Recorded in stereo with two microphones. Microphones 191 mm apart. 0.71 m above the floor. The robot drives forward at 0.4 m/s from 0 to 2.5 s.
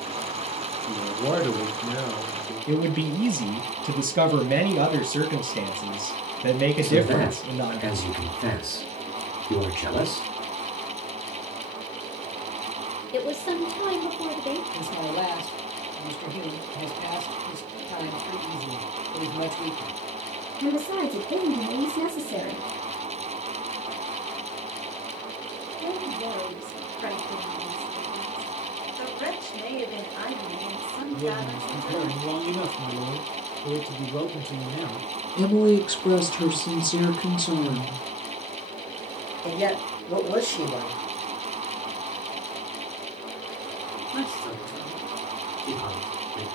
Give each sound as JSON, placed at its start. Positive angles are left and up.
{"t": 0.9, "sound": "a man speaking", "side_deg": -5, "distance_m": 0.7}
{"t": 2.7, "sound": "a man speaking", "side_deg": -45, "distance_m": 0.7}
{"t": 6.8, "sound": "a man speaking", "side_deg": 55, "distance_m": 1.2}
{"t": 13.1, "sound": "a woman speaking", "side_deg": 30, "distance_m": 1.1}
{"t": 14.7, "sound": "a man speaking", "side_deg": 40, "distance_m": 0.9}
{"t": 20.6, "sound": "a woman speaking", "side_deg": -35, "distance_m": 1.3}
{"t": 25.8, "sound": "a woman speaking", "side_deg": 50, "distance_m": 2.0}
{"t": 31.1, "sound": "a man speaking", "side_deg": 30, "distance_m": 0.9}
{"t": 35.4, "sound": "a woman speaking", "side_deg": 25, "distance_m": 0.7}
{"t": 39.4, "sound": "a man speaking", "side_deg": 25, "distance_m": 2.5}
{"t": 44.1, "sound": "a man speaking", "side_deg": 30, "distance_m": 2.0}